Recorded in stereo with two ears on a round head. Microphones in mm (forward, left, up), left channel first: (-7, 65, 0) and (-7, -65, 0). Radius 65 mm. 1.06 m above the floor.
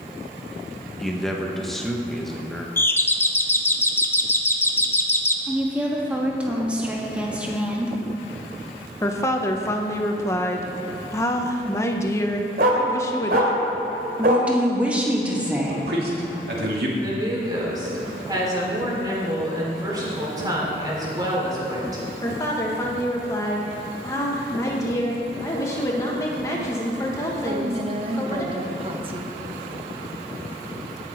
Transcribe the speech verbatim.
He endeavored to soothe me as a nurse. Can you feel the forward tone strike against your hand? Her father fondly replied, "Ah, my dear, I wish you would..." "What do you wish me to say?" Priest, attends-tu? The mucus has a more nimble and versatile tongue as well as wit. Her father fondly replied, "Ah, my dear, I wish you would not make matches in for dolphins, for what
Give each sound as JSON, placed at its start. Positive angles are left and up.
{"t": 1.0, "sound": "a man speaking", "side_deg": 0, "distance_m": 1.2}
{"t": 2.8, "sound": "a doorbell", "side_deg": 15, "distance_m": 0.5}
{"t": 5.5, "sound": "a woman speaking", "side_deg": -10, "distance_m": 1.4}
{"t": 9.0, "sound": "a woman speaking", "side_deg": 20, "distance_m": 0.9}
{"t": 12.6, "sound": "a dog barking", "side_deg": -65, "distance_m": 2.0}
{"t": 14.2, "sound": "a woman speaking", "side_deg": -10, "distance_m": 1.6}
{"t": 15.7, "sound": "a man speaking", "side_deg": -70, "distance_m": 2.5}
{"t": 17.0, "sound": "a woman speaking", "side_deg": -25, "distance_m": 3.5}
{"t": 22.2, "sound": "a woman speaking", "side_deg": 20, "distance_m": 1.2}
{"t": 27.4, "sound": "a woman speaking", "side_deg": -40, "distance_m": 1.1}